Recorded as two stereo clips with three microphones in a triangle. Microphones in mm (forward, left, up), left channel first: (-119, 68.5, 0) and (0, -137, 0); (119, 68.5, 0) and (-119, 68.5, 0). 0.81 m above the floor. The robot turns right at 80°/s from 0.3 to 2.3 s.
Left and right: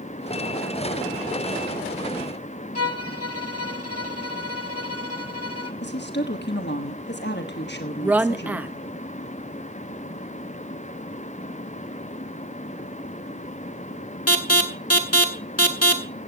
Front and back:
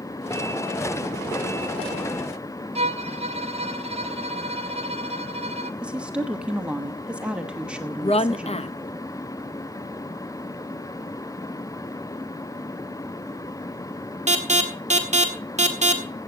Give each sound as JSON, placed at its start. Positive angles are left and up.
{"t": 2.8, "sound": "a violin", "azimuth_deg": 115, "distance_m": 0.9}
{"t": 5.8, "sound": "a woman speaking", "azimuth_deg": 95, "distance_m": 1.0}
{"t": 8.0, "sound": "a woman speaking", "azimuth_deg": 15, "distance_m": 0.7}
{"t": 14.3, "sound": "an alarm", "azimuth_deg": 120, "distance_m": 1.5}